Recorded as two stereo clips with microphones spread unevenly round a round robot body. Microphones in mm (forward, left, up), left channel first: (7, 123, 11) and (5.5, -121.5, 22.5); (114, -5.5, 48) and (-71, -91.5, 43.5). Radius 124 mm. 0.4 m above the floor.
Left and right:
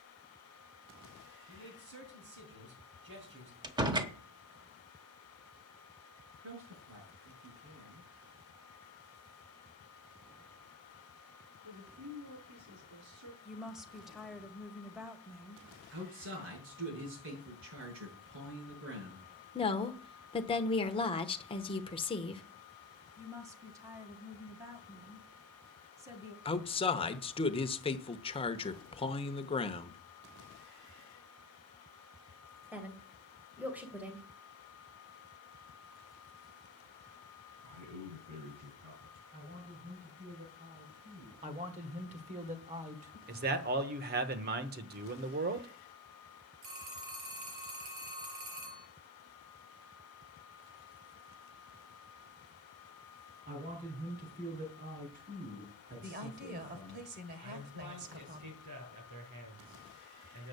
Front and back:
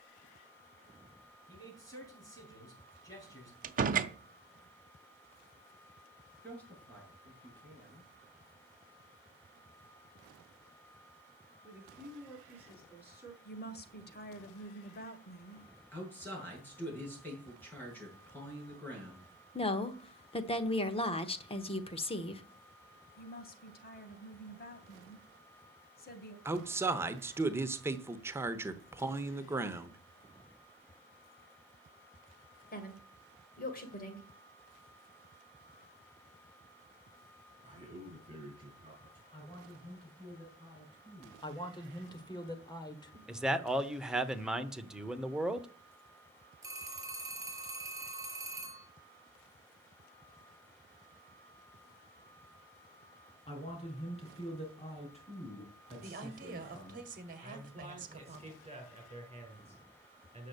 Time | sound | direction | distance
1.5 | a man speaking | 50° right | 8.5 m
3.6 | a door slam | 160° right | 0.9 m
6.4 | a man speaking | 55° right | 7.5 m
11.6 | a woman speaking | 75° right | 6 m
13.4 | a woman speaking | straight ahead | 1.7 m
15.9 | a man speaking | 55° right | 7.5 m
19.6 | a woman speaking | 50° left | 1.0 m
23.2 | a woman speaking | 15° right | 2.5 m
26.4 | a man speaking | 135° left | 0.9 m
32.7 | a woman speaking | 5° right | 2.5 m
37.6 | a man speaking | 90° right | 6.5 m
39.3 | a man speaking | 40° right | 7 m
41.4 | a man speaking | 35° right | 1.9 m
43.3 | a man speaking | 70° right | 1.1 m
46.6 | a phone ringing | 80° right | 6.5 m
53.5 | a man speaking | 35° right | 5 m
56.0 | a woman speaking | 125° right | 1.7 m
57.4 | a man speaking | 95° right | 7 m